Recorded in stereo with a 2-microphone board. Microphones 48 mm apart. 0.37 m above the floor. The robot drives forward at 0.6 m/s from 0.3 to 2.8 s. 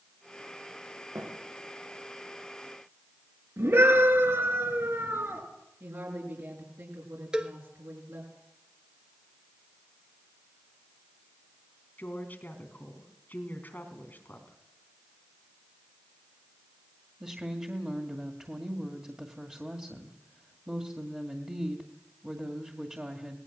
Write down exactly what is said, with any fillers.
No! He hardly began to think of what had passed when he left. George Gathercole, Junior Travelers Club. The stranger learned about twenty words at the first lesson. Most of them, indeed, were those which I had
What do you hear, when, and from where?
1.1 s a thud: 70° right (ahead or behind), 7.5 m
3.6 s a scream: 65° right (ahead or behind), 6 m
5.8 s a woman speaking: 65° right (ahead or behind), 6 m
7.3 s a cowbell: 15° right (ahead or behind), 1.5 m
12.0 s a woman speaking: 40° left (ahead or behind), 3.5 m
17.2 s a woman speaking: 20° right (ahead or behind), 2 m